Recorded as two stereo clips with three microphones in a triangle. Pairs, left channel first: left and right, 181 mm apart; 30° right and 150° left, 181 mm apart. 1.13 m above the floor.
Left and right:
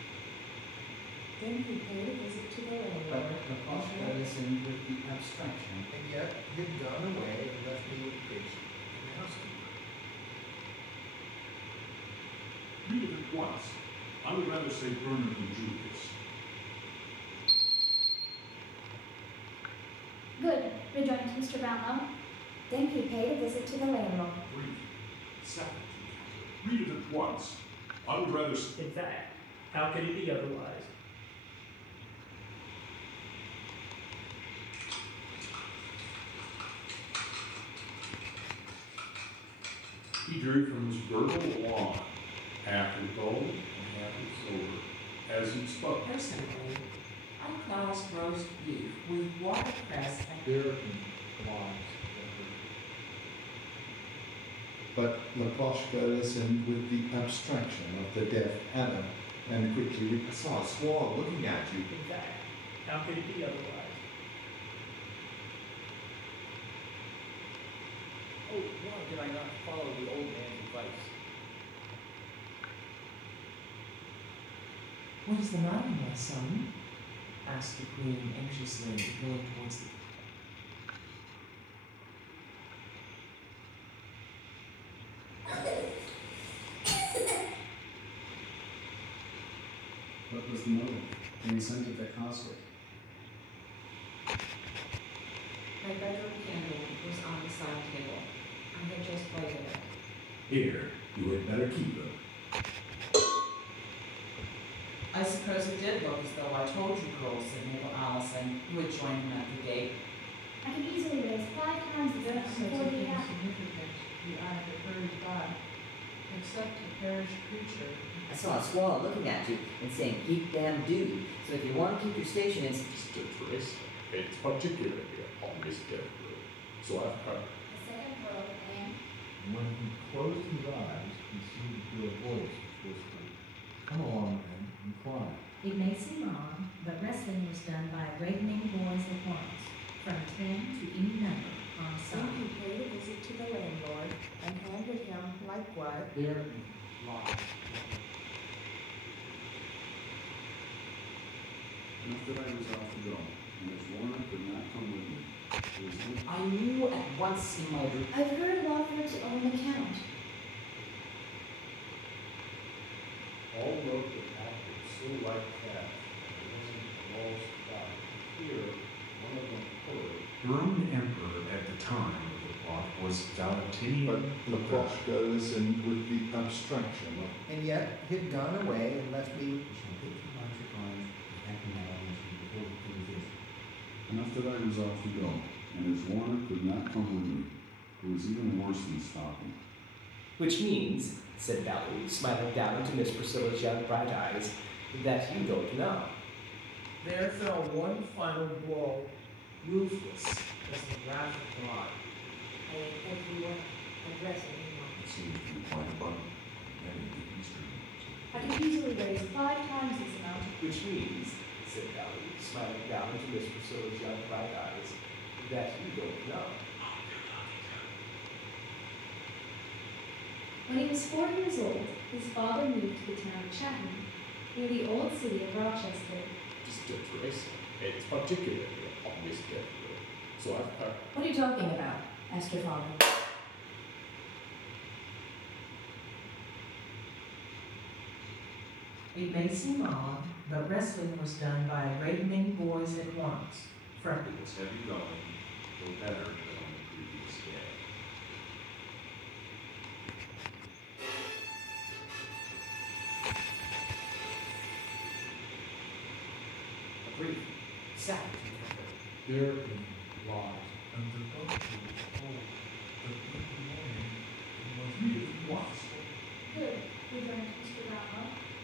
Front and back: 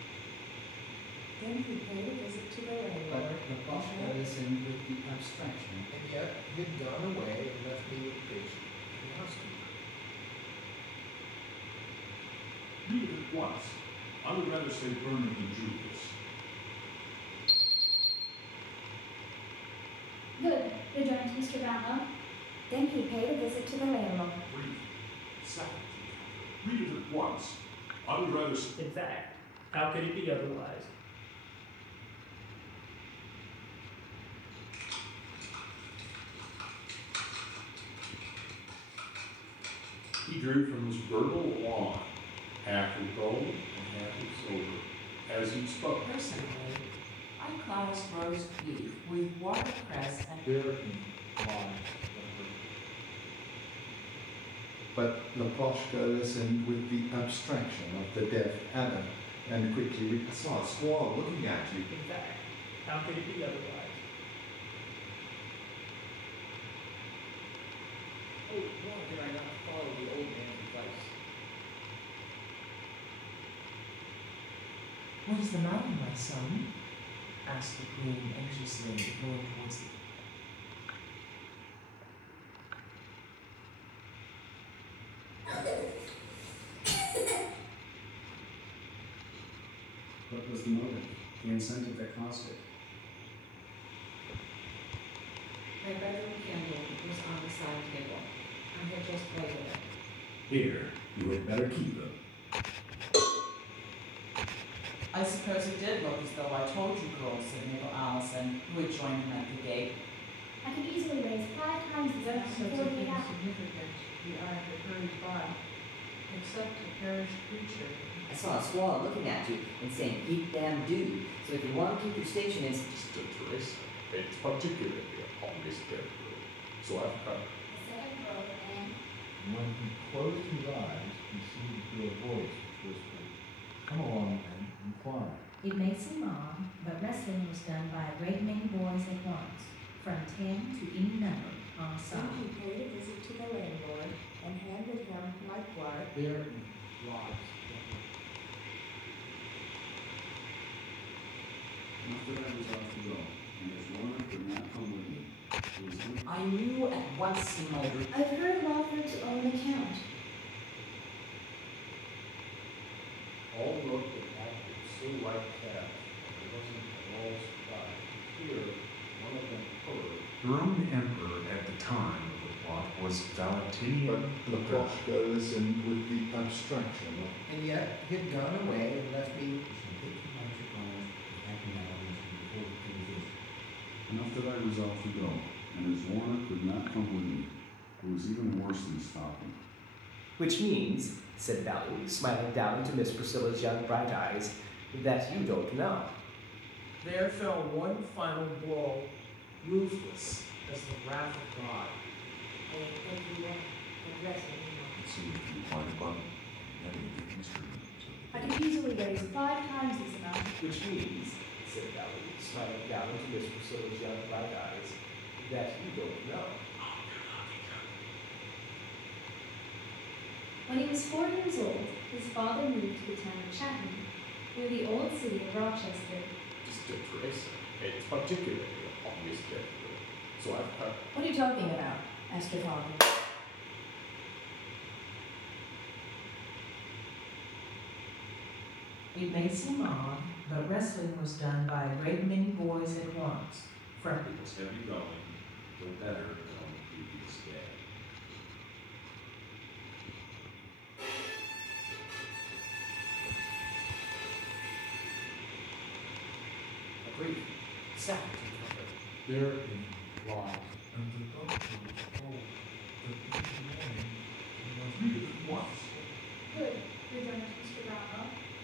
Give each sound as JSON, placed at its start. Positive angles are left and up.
{"t": 1.4, "sound": "a woman speaking", "azimuth_deg": 125, "distance_m": 0.8}
{"t": 3.1, "sound": "a man speaking", "azimuth_deg": -10, "distance_m": 1.9}
{"t": 5.9, "sound": "a man speaking", "azimuth_deg": -90, "distance_m": 0.7}
{"t": 12.8, "sound": "a man speaking", "azimuth_deg": -70, "distance_m": 1.3}
{"t": 17.5, "sound": "an alarm", "azimuth_deg": 50, "distance_m": 1.6}
{"t": 20.4, "sound": "a woman speaking", "azimuth_deg": 10, "distance_m": 0.9}
{"t": 22.7, "sound": "a woman speaking", "azimuth_deg": -135, "distance_m": 0.6}
{"t": 24.4, "sound": "a man speaking", "azimuth_deg": 45, "distance_m": 1.1}
{"t": 26.6, "sound": "a man speaking", "azimuth_deg": 30, "distance_m": 1.2}
{"t": 28.8, "sound": "a man speaking", "azimuth_deg": -115, "distance_m": 1.3}
{"t": 34.7, "sound": "keys jangling", "azimuth_deg": 145, "distance_m": 0.7}
{"t": 40.3, "sound": "a man speaking", "azimuth_deg": 50, "distance_m": 0.8}
{"t": 46.0, "sound": "a woman speaking", "azimuth_deg": 70, "distance_m": 1.2}
{"t": 50.5, "sound": "a man speaking", "azimuth_deg": -105, "distance_m": 0.7}
{"t": 55.0, "sound": "a man speaking", "azimuth_deg": 50, "distance_m": 0.6}
{"t": 60.3, "sound": "a woman speaking", "azimuth_deg": -35, "distance_m": 1.4}
{"t": 61.9, "sound": "a man speaking", "azimuth_deg": -90, "distance_m": 0.9}
{"t": 68.5, "sound": "a man speaking", "azimuth_deg": -10, "distance_m": 0.6}
{"t": 75.3, "sound": "a woman speaking", "azimuth_deg": -35, "distance_m": 0.6}
{"t": 79.0, "sound": "dripping", "azimuth_deg": 20, "distance_m": 1.2}
{"t": 85.5, "sound": "a cough", "azimuth_deg": -25, "distance_m": 1.2}
{"t": 90.3, "sound": "a man speaking", "azimuth_deg": -45, "distance_m": 1.5}
{"t": 95.8, "sound": "a woman speaking", "azimuth_deg": -175, "distance_m": 1.1}
{"t": 100.5, "sound": "a man speaking", "azimuth_deg": -70, "distance_m": 1.0}
{"t": 103.1, "sound": "a cowbell", "azimuth_deg": -35, "distance_m": 1.3}
{"t": 105.1, "sound": "a woman speaking", "azimuth_deg": 75, "distance_m": 1.0}
{"t": 110.6, "sound": "a woman speaking", "azimuth_deg": 35, "distance_m": 1.6}
{"t": 112.2, "sound": "a woman speaking", "azimuth_deg": 50, "distance_m": 1.7}
{"t": 118.3, "sound": "a woman speaking", "azimuth_deg": 75, "distance_m": 0.6}
{"t": 122.9, "sound": "a man speaking", "azimuth_deg": 90, "distance_m": 0.7}
{"t": 127.7, "sound": "a woman speaking", "azimuth_deg": -50, "distance_m": 1.0}
{"t": 129.4, "sound": "a man speaking", "azimuth_deg": -125, "distance_m": 1.2}
{"t": 135.6, "sound": "a woman speaking", "azimuth_deg": -100, "distance_m": 1.6}
{"t": 142.1, "sound": "a woman speaking", "azimuth_deg": 20, "distance_m": 0.5}
{"t": 146.1, "sound": "a man speaking", "azimuth_deg": -20, "distance_m": 1.8}
{"t": 152.0, "sound": "a man speaking", "azimuth_deg": -5, "distance_m": 1.3}
{"t": 156.3, "sound": "a man speaking", "azimuth_deg": 80, "distance_m": 0.7}
{"t": 158.1, "sound": "a woman speaking", "azimuth_deg": 40, "distance_m": 1.4}
{"t": 163.5, "sound": "a man speaking", "azimuth_deg": 50, "distance_m": 1.1}
{"t": 170.4, "sound": "a man speaking", "azimuth_deg": -140, "distance_m": 0.6}
{"t": 174.1, "sound": "a man speaking", "azimuth_deg": 0, "distance_m": 1.2}
{"t": 177.5, "sound": "a man speaking", "azimuth_deg": -15, "distance_m": 0.6}
{"t": 179.7, "sound": "a man speaking", "azimuth_deg": 0, "distance_m": 2.0}
{"t": 184.1, "sound": "a man speaking", "azimuth_deg": -45, "distance_m": 0.5}
{"t": 190.4, "sound": "a man speaking", "azimuth_deg": -140, "distance_m": 0.6}
{"t": 197.0, "sound": "a woman speaking", "azimuth_deg": -120, "distance_m": 1.1}
{"t": 202.7, "sound": "a woman speaking", "azimuth_deg": -5, "distance_m": 1.8}
{"t": 205.0, "sound": "a man speaking", "azimuth_deg": -145, "distance_m": 0.6}
{"t": 208.3, "sound": "a woman speaking", "azimuth_deg": -145, "distance_m": 0.6}
{"t": 210.6, "sound": "a man speaking", "azimuth_deg": -15, "distance_m": 1.7}
{"t": 216.8, "sound": "whispering", "azimuth_deg": 45, "distance_m": 1.6}
{"t": 220.7, "sound": "a woman speaking", "azimuth_deg": 45, "distance_m": 1.7}
{"t": 226.7, "sound": "a man speaking", "azimuth_deg": 75, "distance_m": 0.6}
{"t": 231.2, "sound": "a woman speaking", "azimuth_deg": 30, "distance_m": 1.7}
{"t": 233.0, "sound": "breaking glass", "azimuth_deg": -95, "distance_m": 0.5}
{"t": 239.1, "sound": "a woman speaking", "azimuth_deg": -90, "distance_m": 1.5}
{"t": 244.2, "sound": "a man speaking", "azimuth_deg": -165, "distance_m": 1.0}
{"t": 251.0, "sound": "a violin", "azimuth_deg": -110, "distance_m": 1.2}
{"t": 257.0, "sound": "a man speaking", "azimuth_deg": 60, "distance_m": 1.2}
{"t": 259.3, "sound": "a man speaking", "azimuth_deg": 55, "distance_m": 0.7}
{"t": 260.9, "sound": "a man speaking", "azimuth_deg": -5, "distance_m": 1.9}
{"t": 265.0, "sound": "a man speaking", "azimuth_deg": 50, "distance_m": 1.8}
{"t": 266.5, "sound": "a woman speaking", "azimuth_deg": 55, "distance_m": 1.2}